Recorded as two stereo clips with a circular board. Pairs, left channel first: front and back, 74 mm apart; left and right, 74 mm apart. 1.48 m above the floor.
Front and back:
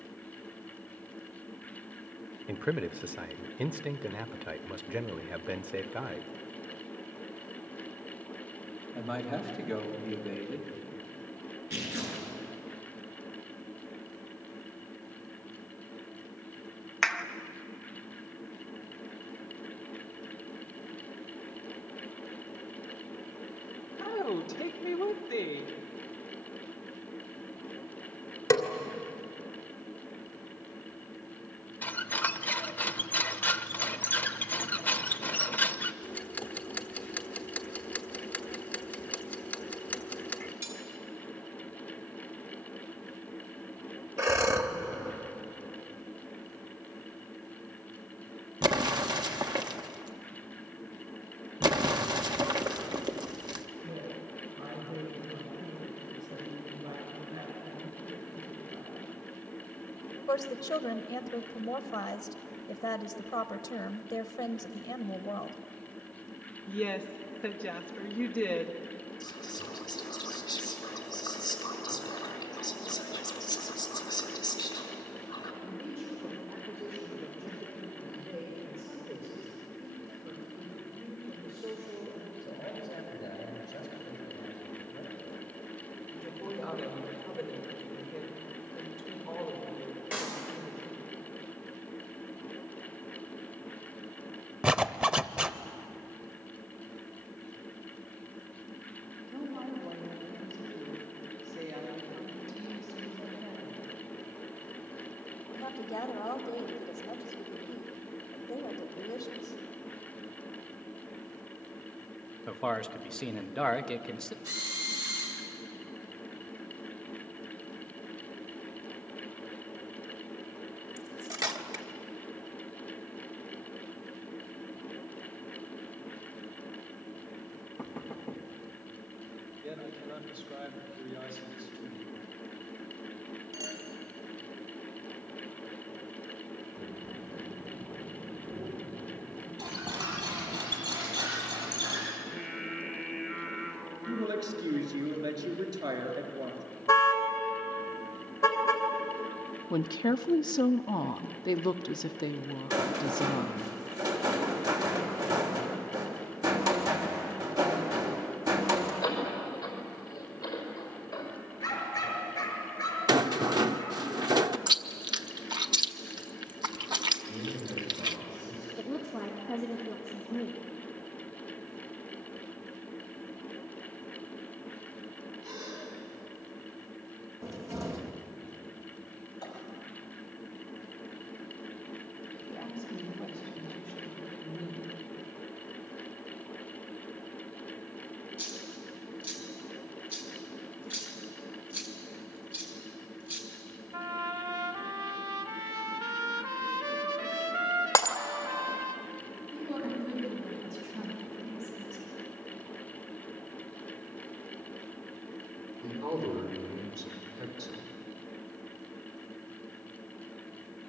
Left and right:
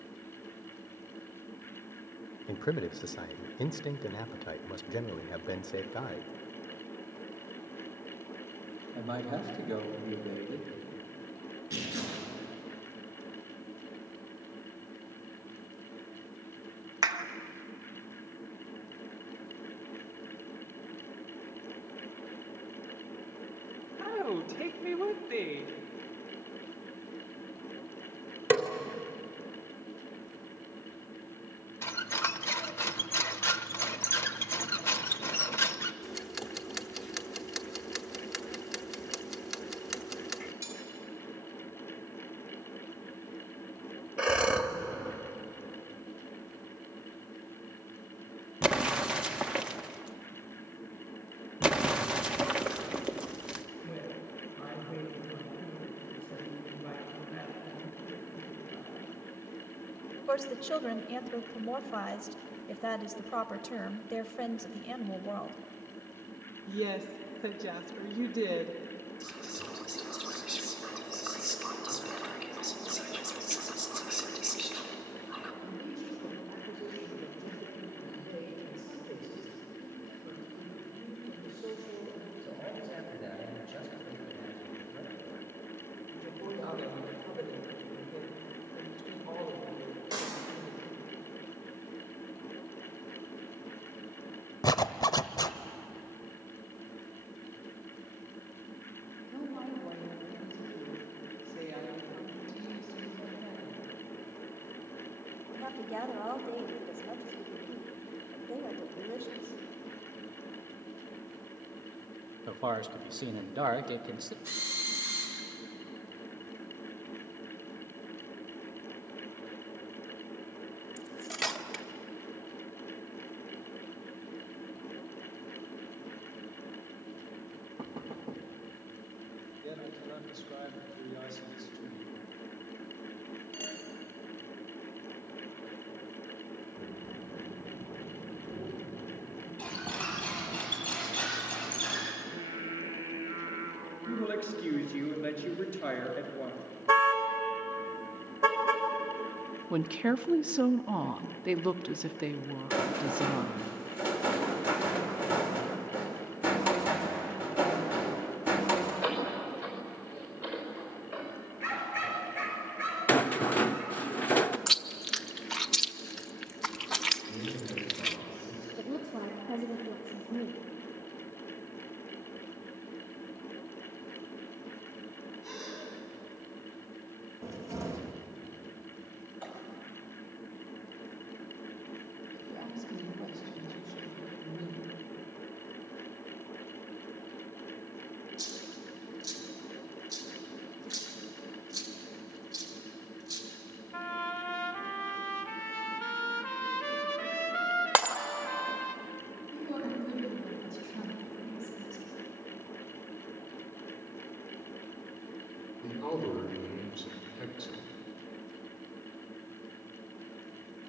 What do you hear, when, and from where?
2.5 s a man speaking: 110° left, 0.5 m
8.9 s a man speaking: 95° right, 2.5 m
11.7 s tearing paper: 130° right, 7.5 m
17.0 s a clap: 85° right, 1.1 m
24.0 s a woman speaking: 30° right, 1.4 m
28.5 s a snare drum: 35° right, 2 m
31.8 s a squeak: 50° left, 0.6 m
36.0 s ticking: 10° right, 1.1 m
40.6 s cutlery clinking: 130° right, 3 m
44.2 s breathing: 160° right, 1.7 m
48.6 s an explosion: 165° right, 1.2 m
53.8 s a woman speaking: 165° left, 6 m
60.3 s a woman speaking: 10° left, 0.9 m
66.7 s a woman speaking: 70° right, 1.7 m
69.2 s whispering: 15° right, 5 m
75.6 s a man speaking: 125° right, 4.5 m
82.4 s a man speaking: 25° right, 4.5 m
86.1 s a woman speaking: 85° right, 6 m
90.1 s a clap: 110° right, 6 m
94.6 s a zipper: 105° left, 0.6 m
99.3 s a woman speaking: 140° right, 3 m
105.5 s a woman speaking: 35° right, 2 m
112.5 s a man speaking: 80° right, 0.9 m
114.4 s a drill: 145° right, 7.5 m
121.0 s cutlery clinking: straight behind, 1.4 m
127.8 s knocking: 75° right, 1.7 m
129.6 s a man speaking: 115° right, 3 m
133.5 s a clink: 155° left, 3 m
136.8 s breathing: 145° right, 2.5 m
139.6 s a squeak: 165° left, 8 m
142.2 s singing: 95° right, 2 m
144.1 s a woman speaking: 160° left, 3.5 m
146.9 s a car horn: 45° right, 3.5 m
149.7 s a woman speaking: 15° right, 0.6 m
152.7 s a rattle: 155° right, 3.5 m
159.0 s a door slam: 35° right, 5 m
161.6 s a dog barking: 40° right, 6 m
163.1 s a rattle: 155° left, 0.7 m
164.7 s chewing: 175° left, 0.8 m
167.3 s a man speaking: 145° right, 6.5 m
168.8 s a woman speaking: 80° right, 2.5 m
175.4 s a gasp: 175° right, 8 m
177.4 s a cupboard door: 135° right, 2.5 m
179.4 s a thud: 25° right, 5.5 m
182.3 s a woman speaking: 75° right, 3.5 m
188.4 s a dropped coin: 115° right, 4 m
193.9 s a trumpet: 160° left, 2 m
197.9 s breaking glass: 25° right, 1.8 m
199.5 s a woman speaking: 135° right, 9.5 m
205.8 s a man speaking: 165° right, 5.5 m